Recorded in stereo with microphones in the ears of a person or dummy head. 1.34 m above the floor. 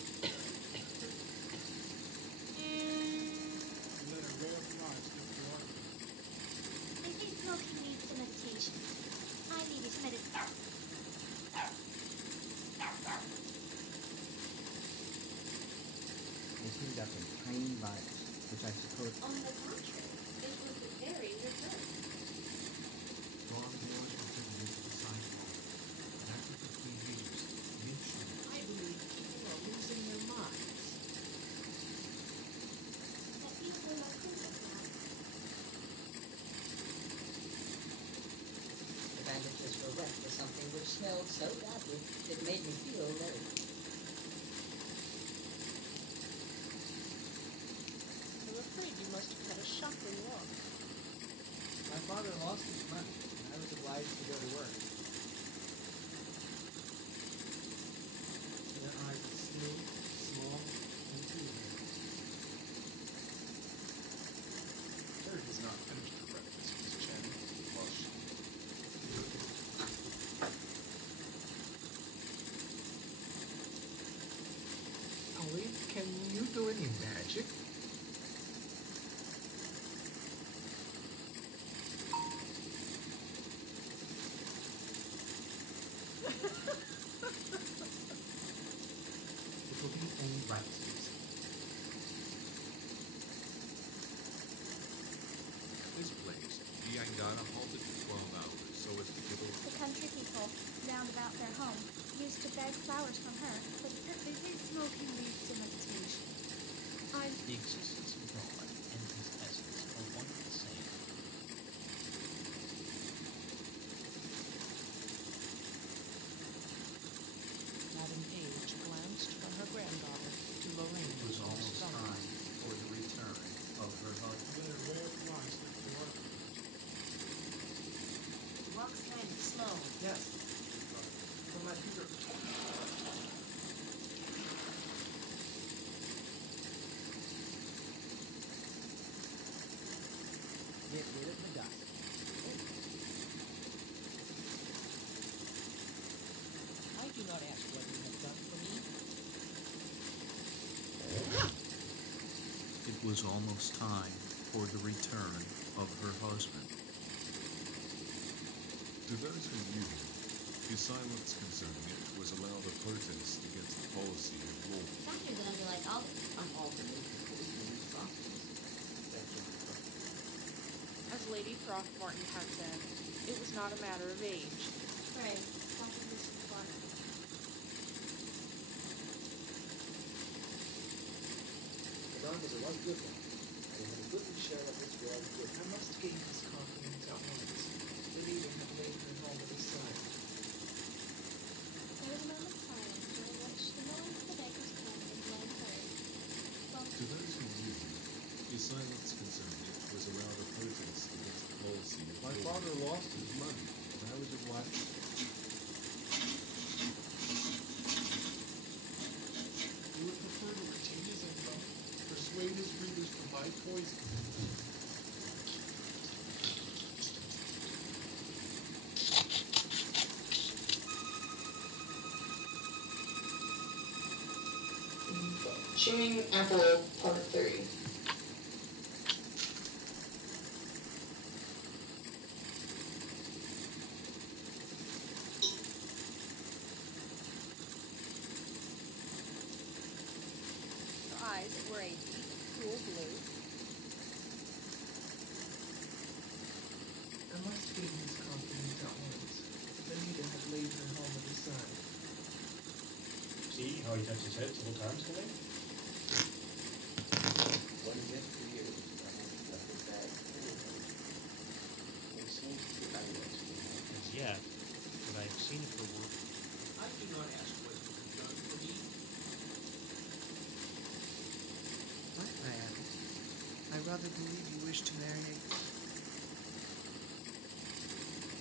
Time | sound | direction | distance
0.2 | a cough | 15° right (ahead or behind) | 0.9 m
2.5 | a violin | 50° right (ahead or behind) | 0.9 m
4.0 | a man speaking | 55° right (ahead or behind) | 1.1 m
7.0 | a woman speaking | 60° right (ahead or behind) | 1.4 m
10.3 | a dog barking | centre (ahead or behind) | 3 m
16.6 | a man speaking | 15° left (ahead or behind) | 0.6 m
19.2 | a woman speaking | 45° right (ahead or behind) | 4 m
23.5 | a man speaking | 65° right (ahead or behind) | 3.5 m
28.5 | a woman speaking | 55° right (ahead or behind) | 1.7 m
33.4 | a woman speaking | 80° right | 4 m
39.2 | a man speaking | 35° right (ahead or behind) | 4 m
43.6 | a finger snap | 45° left (ahead or behind) | 0.6 m
48.5 | a woman speaking | 25° left (ahead or behind) | 0.9 m
51.9 | a man speaking | 15° left (ahead or behind) | 1.2 m
58.7 | a man speaking | 80° right | 1.5 m
65.2 | a man speaking | 65° right (ahead or behind) | 2.5 m
69.0 | footsteps | 65° right (ahead or behind) | 4 m
75.3 | a man speaking | 5° right (ahead or behind) | 0.9 m
82.1 | a bell | 10° right (ahead or behind) | 2 m
86.2 | a giggle | 15° left (ahead or behind) | 0.6 m
89.7 | a man speaking | 80° right | 1.4 m
95.8 | a man speaking | 65° left (ahead or behind) | 0.8 m
99.7 | a woman speaking | 50° right (ahead or behind) | 1.0 m
104.2 | a woman speaking | 50° left (ahead or behind) | 0.8 m
107.5 | a man speaking | 5° left (ahead or behind) | 0.7 m
117.9 | a woman speaking | 50° right (ahead or behind) | 0.5 m
121.0 | a man speaking | 85° right | 4 m
124.5 | a man speaking | 75° right (ahead or behind) | 2.5 m
128.7 | a woman speaking | 75° right (ahead or behind) | 2.5 m
130.0 | a man speaking | 75° right (ahead or behind) | 4 m
132.1 | a splash | 35° right (ahead or behind) | 2.5 m
134.1 | a splash | 50° left (ahead or behind) | 0.6 m
140.9 | a man speaking | 65° right (ahead or behind) | 0.7 m
147.0 | a man speaking | 30° left (ahead or behind) | 0.5 m
151.0 | a zipper | 15° right (ahead or behind) | 0.6 m
152.9 | a man speaking | 70° left (ahead or behind) | 0.6 m
159.1 | a man speaking | 50° right (ahead or behind) | 0.8 m
165.0 | a woman speaking | 75° right (ahead or behind) | 2 m
166.4 | a man speaking | 45° right (ahead or behind) | 2.5 m
171.1 | a woman speaking | centre (ahead or behind) | 0.8 m
175.1 | a woman speaking | 65° right (ahead or behind) | 5 m
182.1 | a man speaking | 60° right (ahead or behind) | 4.5 m
185.6 | a woman speaking | 55° right (ahead or behind) | 5 m
192.0 | a woman speaking | 25° left (ahead or behind) | 1.6 m
197.0 | a man speaking | 80° right | 3 m
202.2 | a man speaking | 20° left (ahead or behind) | 0.6 m
204.7 | writing | 70° right (ahead or behind) | 4 m
209.9 | a man speaking | 55° right (ahead or behind) | 3 m
214.0 | running footsteps | 55° right (ahead or behind) | 2.5 m
219.0 | scissors | 35° left (ahead or behind) | 0.6 m
220.9 | a violin | 70° right (ahead or behind) | 1.3 m
225.1 | chewing | 25° left (ahead or behind) | 1.8 m
227.8 | ticking | 5° left (ahead or behind) | 0.5 m
229.3 | crushing | 55° right (ahead or behind) | 3 m
235.4 | a cowbell | 20° right (ahead or behind) | 3 m
241.1 | a woman speaking | 5° right (ahead or behind) | 0.8 m
247.3 | a woman speaking | 10° left (ahead or behind) | 3 m
253.3 | a man speaking | 5° right (ahead or behind) | 3 m
256.1 | tearing paper | 15° right (ahead or behind) | 1.1 m
257.8 | a man speaking | 25° right (ahead or behind) | 3.5 m
263.9 | a man speaking | 40° left (ahead or behind) | 0.6 m
266.8 | a man speaking | 75° right (ahead or behind) | 4.5 m
272.2 | a man speaking | 65° right (ahead or behind) | 0.9 m
275.5 | a snare drum | 10° right (ahead or behind) | 2 m